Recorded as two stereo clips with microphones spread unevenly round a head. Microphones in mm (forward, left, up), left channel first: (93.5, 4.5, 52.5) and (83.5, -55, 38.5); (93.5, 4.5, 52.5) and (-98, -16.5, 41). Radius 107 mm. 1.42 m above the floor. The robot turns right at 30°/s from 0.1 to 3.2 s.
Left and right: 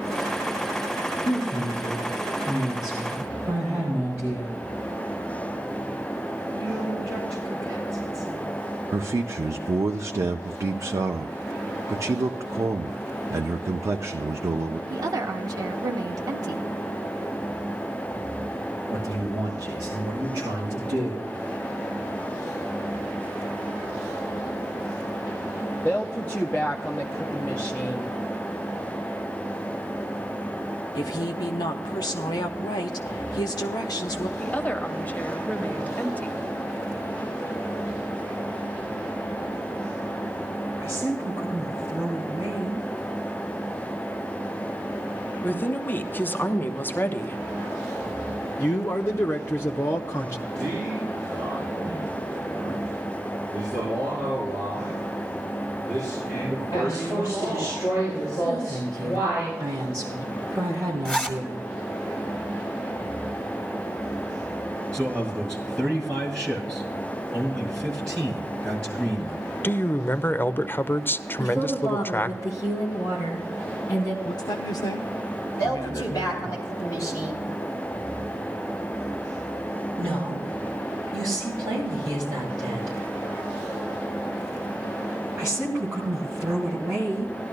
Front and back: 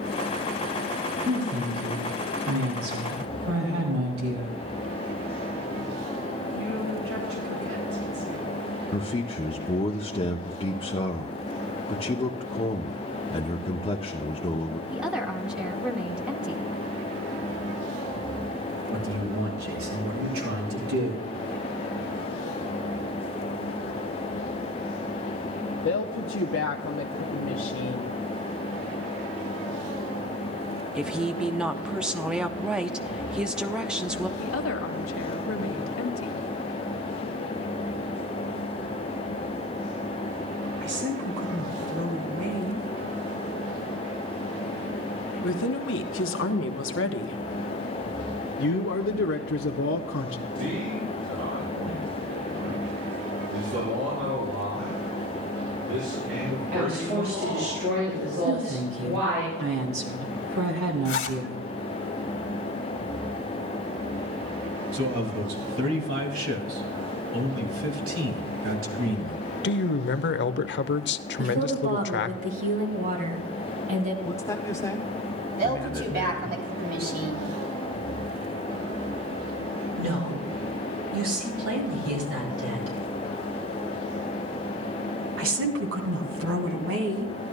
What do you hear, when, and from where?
1.2 s a woman speaking: 130° left, 2.5 m; by 4.6 s 170° right, 2.5 m
6.5 s a woman speaking: 170° left, 4 m
8.9 s a man speaking: 60° right, 0.6 m
14.9 s a woman speaking: 90° right, 0.9 m
18.9 s a man speaking: 160° right, 5.5 m
25.8 s a woman speaking: 20° left, 0.7 m
30.9 s a woman speaking: 100° left, 0.6 m
34.4 s a woman speaking: 10° left, 1.3 m
40.8 s a woman speaking: 150° left, 2 m
45.4 s a woman speaking: 30° left, 0.9 m
48.6 s a man speaking: 30° left, 0.7 m
50.5 s a man speaking: straight behind, 4.5 m
56.7 s a woman speaking: 145° left, 7 m
58.4 s a woman speaking: 175° right, 3 m
61.0 s a zipper: 20° left, 1.8 m
64.9 s a man speaking: 165° left, 2.5 m
69.6 s a man speaking: 20° left, 0.6 m
71.4 s a woman speaking: 135° left, 2.0 m
74.2 s a man speaking: 80° left, 0.6 m
75.6 s a woman speaking: 140° left, 3.5 m
80.0 s a woman speaking: straight behind, 5.5 m
85.4 s a woman speaking: 170° right, 2 m